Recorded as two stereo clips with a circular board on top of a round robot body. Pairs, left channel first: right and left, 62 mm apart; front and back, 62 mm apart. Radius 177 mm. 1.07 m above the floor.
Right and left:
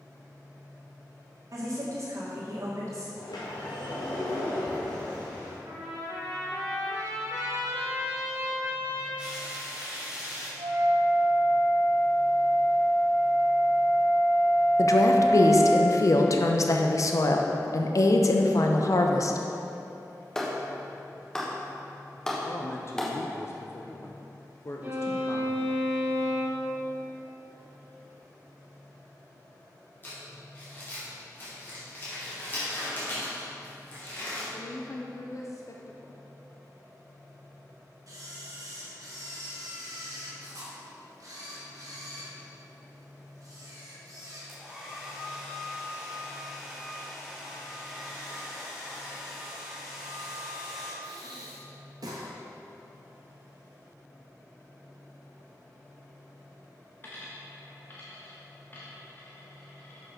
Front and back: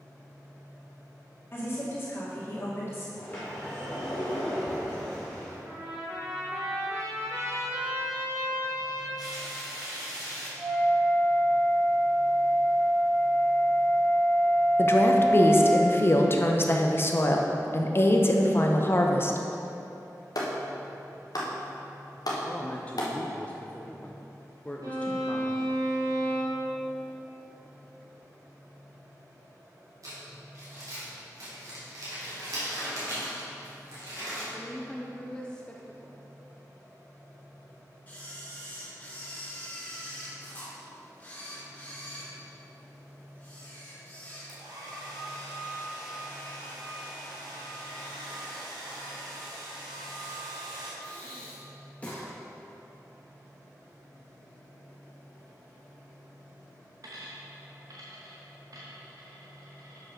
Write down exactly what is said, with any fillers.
As he sipped his coffee, he opened a school. The draft beast in the field turns the heavy soil and aids in the final harvest.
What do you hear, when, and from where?
1.5 s a woman speaking: 50° left, 2 m
3.2 s a sliding door: 65° right, 1.0 m
5.7 s a trumpet: 130° left, 0.8 m
9.2 s frying: 165° left, 0.9 m
10.6 s a flute: 110° left, 1.6 m
14.8 s a woman speaking: 55° right, 0.8 m
20.4 s a clap: 10° right, 1.4 m
22.5 s a man speaking: 65° right, 0.8 m
24.8 s a violin: 155° left, 1.9 m
30.0 s crumpling: 150° right, 3 m
34.5 s a woman speaking: 75° right, 0.8 m
38.1 s a camera shutter: 65° left, 2.5 m
44.5 s a hair dryer: 175° left, 1.0 m
51.0 s breathing: 70° left, 0.7 m
57.0 s a dropped coin: 150° right, 0.6 m